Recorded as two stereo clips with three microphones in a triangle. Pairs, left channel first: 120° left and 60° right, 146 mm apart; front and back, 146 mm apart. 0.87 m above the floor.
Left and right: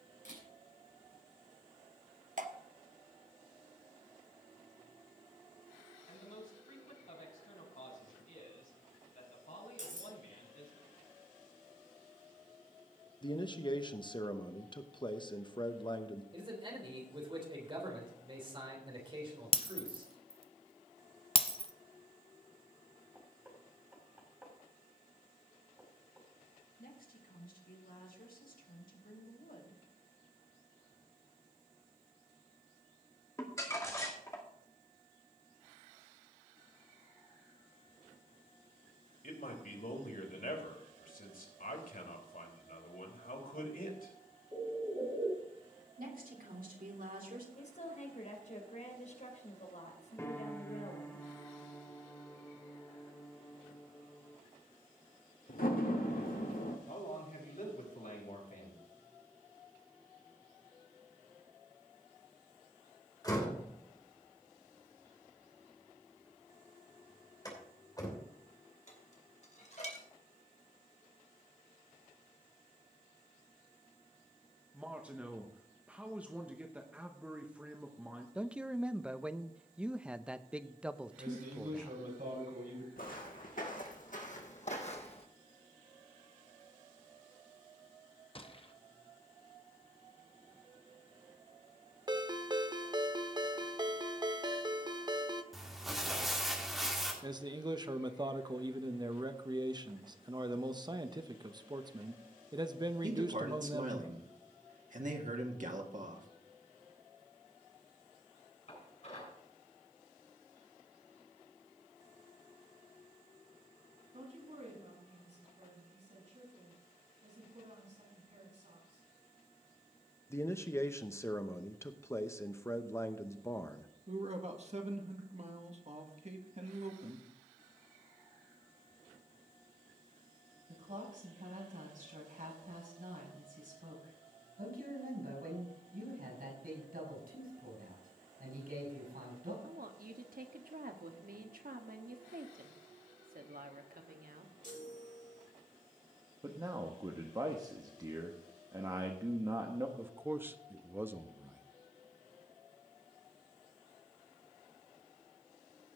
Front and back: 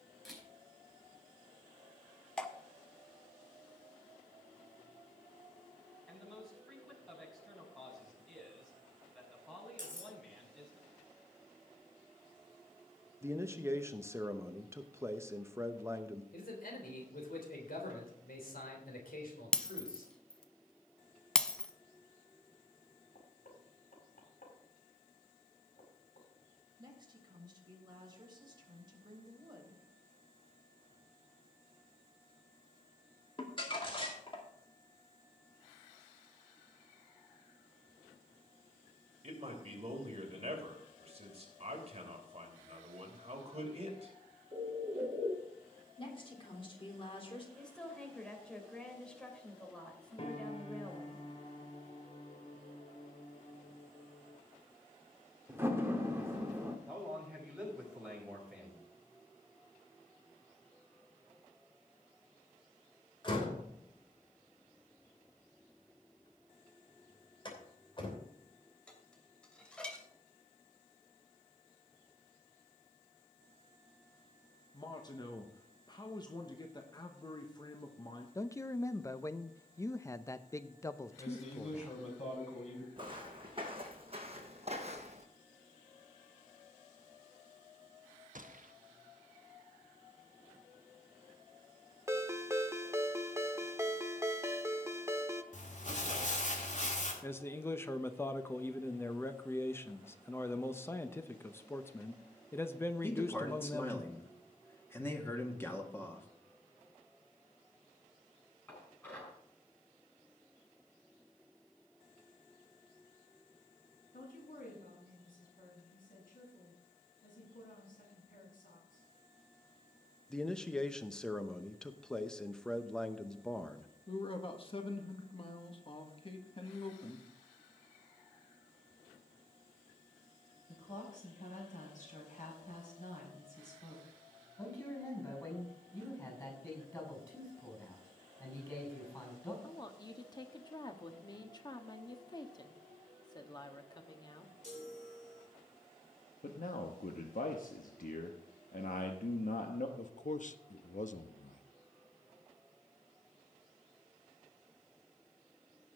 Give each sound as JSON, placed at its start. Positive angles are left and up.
{"t": 0.2, "sound": "a camera shutter", "azimuth_deg": 90, "distance_m": 4.5}
{"t": 2.4, "sound": "dripping", "azimuth_deg": -85, "distance_m": 1.0}
{"t": 6.1, "sound": "a man speaking", "azimuth_deg": 90, "distance_m": 6.0}
{"t": 9.8, "sound": "cutlery clinking", "azimuth_deg": 155, "distance_m": 3.0}
{"t": 13.2, "sound": "a man speaking", "azimuth_deg": 125, "distance_m": 0.8}
{"t": 16.3, "sound": "a man speaking", "azimuth_deg": -5, "distance_m": 3.5}
{"t": 19.5, "sound": "breaking glass", "azimuth_deg": 80, "distance_m": 1.0}
{"t": 23.1, "sound": "knocking", "azimuth_deg": 20, "distance_m": 4.5}
{"t": 26.8, "sound": "a woman speaking", "azimuth_deg": 120, "distance_m": 3.5}
{"t": 33.4, "sound": "crumpling", "azimuth_deg": 50, "distance_m": 2.0}
{"t": 39.2, "sound": "a man speaking", "azimuth_deg": 135, "distance_m": 3.0}
{"t": 44.5, "sound": "a bird", "azimuth_deg": -125, "distance_m": 1.3}
{"t": 46.0, "sound": "a woman speaking", "azimuth_deg": -55, "distance_m": 3.0}
{"t": 47.5, "sound": "a woman speaking", "azimuth_deg": 85, "distance_m": 3.0}
{"t": 50.2, "sound": "a piano", "azimuth_deg": 45, "distance_m": 1.5}
{"t": 55.5, "sound": "a door slam", "azimuth_deg": 105, "distance_m": 1.7}
{"t": 56.9, "sound": "a man speaking", "azimuth_deg": 95, "distance_m": 6.5}
{"t": 63.2, "sound": "a door slam", "azimuth_deg": 55, "distance_m": 3.0}
{"t": 68.9, "sound": "dishes clattering", "azimuth_deg": 80, "distance_m": 2.5}
{"t": 74.7, "sound": "a man speaking", "azimuth_deg": 10, "distance_m": 1.0}
{"t": 78.3, "sound": "a man speaking", "azimuth_deg": 10, "distance_m": 0.5}
{"t": 81.2, "sound": "a man speaking", "azimuth_deg": -40, "distance_m": 4.5}
{"t": 83.0, "sound": "footsteps", "azimuth_deg": 125, "distance_m": 2.5}
{"t": 88.3, "sound": "a gunshot", "azimuth_deg": 165, "distance_m": 0.8}
{"t": 92.1, "sound": "a ringtone", "azimuth_deg": -115, "distance_m": 0.6}
{"t": 95.5, "sound": "crumpling", "azimuth_deg": 30, "distance_m": 2.5}
{"t": 97.2, "sound": "a man speaking", "azimuth_deg": -55, "distance_m": 0.8}
{"t": 103.0, "sound": "a man speaking", "azimuth_deg": -75, "distance_m": 1.6}
{"t": 108.7, "sound": "dishes clattering", "azimuth_deg": 80, "distance_m": 6.0}
{"t": 114.1, "sound": "a woman speaking", "azimuth_deg": -25, "distance_m": 7.0}
{"t": 120.3, "sound": "a man speaking", "azimuth_deg": 75, "distance_m": 0.8}
{"t": 124.1, "sound": "a man speaking", "azimuth_deg": -40, "distance_m": 1.5}
{"t": 130.7, "sound": "a woman speaking", "azimuth_deg": -35, "distance_m": 5.0}
{"t": 134.6, "sound": "a man speaking", "azimuth_deg": -65, "distance_m": 5.5}
{"t": 139.6, "sound": "a woman speaking", "azimuth_deg": -60, "distance_m": 1.2}
{"t": 144.6, "sound": "a chime", "azimuth_deg": 145, "distance_m": 2.5}
{"t": 146.4, "sound": "a man speaking", "azimuth_deg": 5, "distance_m": 0.9}
{"t": 150.0, "sound": "a man speaking", "azimuth_deg": 15, "distance_m": 0.7}